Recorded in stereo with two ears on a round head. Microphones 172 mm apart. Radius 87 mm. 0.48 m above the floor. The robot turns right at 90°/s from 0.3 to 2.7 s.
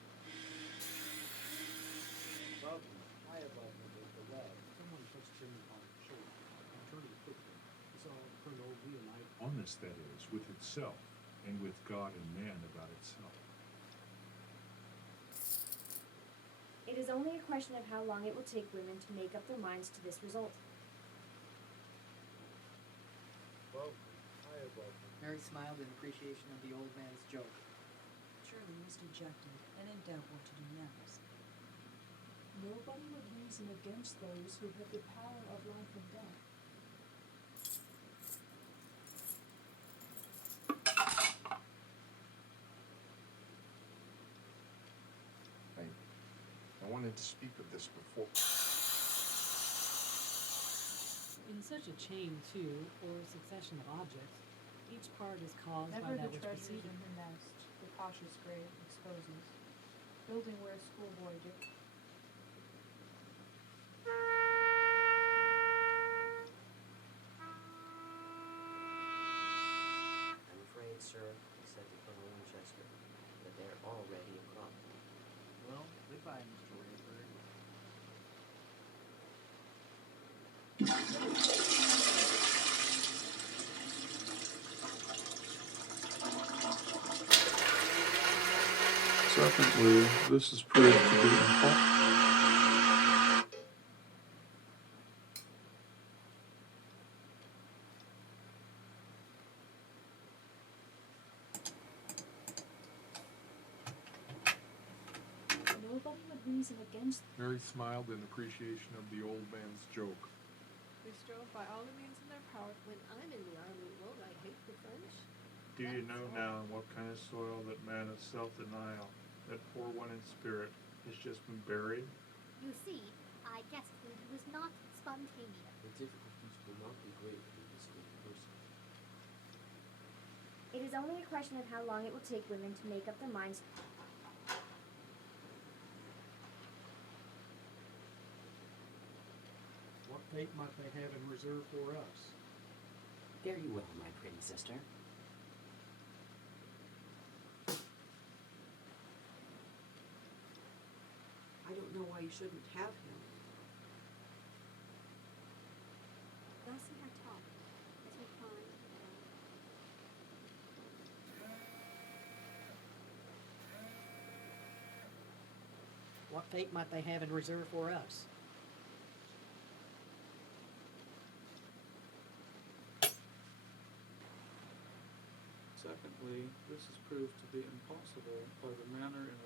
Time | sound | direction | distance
0.8 | a hiss | 20° left (ahead or behind) | 0.9 m
2.5 | a man speaking | 50° right (ahead or behind) | 1.2 m
4.7 | a man speaking | 40° right (ahead or behind) | 0.9 m
9.4 | a man speaking | 5° left (ahead or behind) | 1.0 m
15.3 | a dropped coin | 50° left (ahead or behind) | 0.7 m
16.9 | a woman speaking | 35° right (ahead or behind) | 0.7 m
23.6 | a man speaking | centre (ahead or behind) | 1.3 m
25.2 | a man speaking | 5° right (ahead or behind) | 1.2 m
28.4 | a woman speaking | 60° right (ahead or behind) | 1.7 m
32.5 | a woman speaking | 30° left (ahead or behind) | 1.5 m
37.6 | keys jangling | 30° left (ahead or behind) | 0.7 m
40.7 | crumpling | 10° right (ahead or behind) | 0.6 m
45.8 | a man speaking | 55° right (ahead or behind) | 2 m
48.3 | a hiss | 35° left (ahead or behind) | 1.0 m
51.5 | a man speaking | 30° right (ahead or behind) | 0.8 m
55.9 | a woman speaking | 15° left (ahead or behind) | 1.5 m
61.6 | a clink | 10° left (ahead or behind) | 0.8 m
64.0 | a trumpet | 85° right | 1.9 m
67.4 | a trumpet | 10° right (ahead or behind) | 1.1 m
70.5 | a man speaking | 15° right (ahead or behind) | 1.5 m
75.6 | a man speaking | 5° left (ahead or behind) | 0.9 m
80.8 | a toilet flushing | 70° right (ahead or behind) | 1.8 m
87.3 | a blender | 55° right (ahead or behind) | 1.2 m
89.3 | a man speaking | 5° right (ahead or behind) | 1.2 m
90.7 | a blender | 80° right | 1.8 m
93.5 | a cowbell | 10° left (ahead or behind) | 0.6 m
95.3 | cutlery clinking | 15° left (ahead or behind) | 1.0 m
101.5 | typing on a keyboard | 10° right (ahead or behind) | 1.5 m
105.8 | a woman speaking | 30° left (ahead or behind) | 1.1 m
107.4 | a man speaking | 10° left (ahead or behind) | 0.7 m
111.0 | a woman speaking | centre (ahead or behind) | 0.7 m
112.8 | a woman speaking | 10° left (ahead or behind) | 0.8 m
115.8 | a man speaking | 10° left (ahead or behind) | 1.2 m
122.6 | a woman speaking | 10° right (ahead or behind) | 0.7 m
125.8 | a man speaking | 20° left (ahead or behind) | 1.3 m
130.7 | a woman speaking | 15° right (ahead or behind) | 0.8 m
133.7 | a sliding door | 15° left (ahead or behind) | 1.6 m
140.1 | a man speaking | 40° right (ahead or behind) | 1.9 m
143.4 | a woman speaking | 10° left (ahead or behind) | 1.1 m
147.7 | a snare drum | 20° left (ahead or behind) | 0.6 m
151.6 | a woman speaking | 55° right (ahead or behind) | 1.9 m
156.6 | a woman speaking | 20° right (ahead or behind) | 1.1 m
161.3 | a phone buzzing | 60° right (ahead or behind) | 2.5 m
166.3 | a man speaking | 35° right (ahead or behind) | 0.9 m
173.0 | breaking glass | 30° left (ahead or behind) | 1.3 m
175.8 | a man speaking | 40° right (ahead or behind) | 1.2 m